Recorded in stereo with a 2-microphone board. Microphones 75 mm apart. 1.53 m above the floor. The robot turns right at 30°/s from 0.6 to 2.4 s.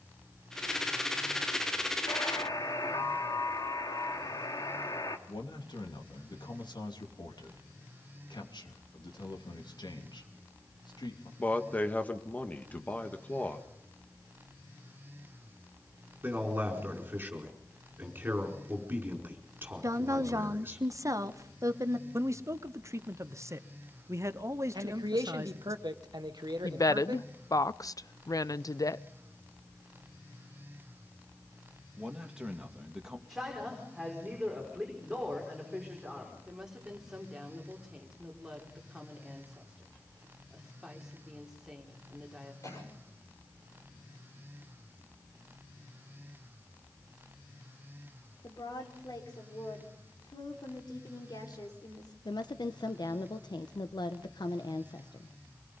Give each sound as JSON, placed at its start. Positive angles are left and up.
{"t": 2.1, "sound": "a buzzer", "side_deg": 55, "distance_m": 1.9}
{"t": 5.3, "sound": "a man speaking", "side_deg": 85, "distance_m": 3.0}
{"t": 11.4, "sound": "a man speaking", "side_deg": 20, "distance_m": 1.6}
{"t": 16.2, "sound": "a man speaking", "side_deg": -25, "distance_m": 5.0}
{"t": 19.8, "sound": "a woman speaking", "side_deg": -45, "distance_m": 0.9}
{"t": 22.1, "sound": "a man speaking", "side_deg": -40, "distance_m": 0.7}
{"t": 24.8, "sound": "a man speaking", "side_deg": -70, "distance_m": 1.5}
{"t": 26.6, "sound": "a woman speaking", "side_deg": 50, "distance_m": 0.6}
{"t": 32.0, "sound": "a man speaking", "side_deg": -10, "distance_m": 1.9}
{"t": 33.3, "sound": "a man speaking", "side_deg": -5, "distance_m": 4.5}
{"t": 36.5, "sound": "a woman speaking", "side_deg": -10, "distance_m": 3.5}
{"t": 42.6, "sound": "a cough", "side_deg": 45, "distance_m": 7.0}
{"t": 48.4, "sound": "a woman speaking", "side_deg": 65, "distance_m": 3.5}
{"t": 52.2, "sound": "a woman speaking", "side_deg": 75, "distance_m": 0.9}